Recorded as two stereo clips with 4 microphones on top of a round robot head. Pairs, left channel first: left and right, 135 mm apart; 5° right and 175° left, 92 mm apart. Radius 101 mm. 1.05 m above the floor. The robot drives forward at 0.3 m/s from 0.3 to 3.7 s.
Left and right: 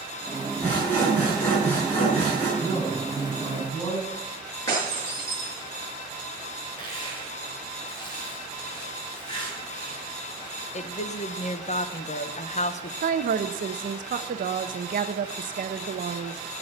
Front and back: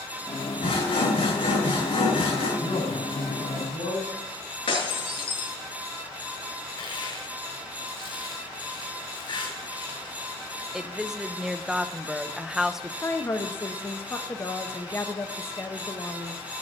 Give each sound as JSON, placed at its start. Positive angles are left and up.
{"t": 0.6, "sound": "sawing", "azimuth_deg": 10, "distance_m": 5.0}
{"t": 2.6, "sound": "a man speaking", "azimuth_deg": 20, "distance_m": 8.0}
{"t": 4.7, "sound": "breaking glass", "azimuth_deg": 15, "distance_m": 6.5}
{"t": 6.8, "sound": "crushing", "azimuth_deg": 30, "distance_m": 6.0}
{"t": 10.7, "sound": "a woman speaking", "azimuth_deg": 90, "distance_m": 1.0}
{"t": 13.0, "sound": "a woman speaking", "azimuth_deg": -75, "distance_m": 1.0}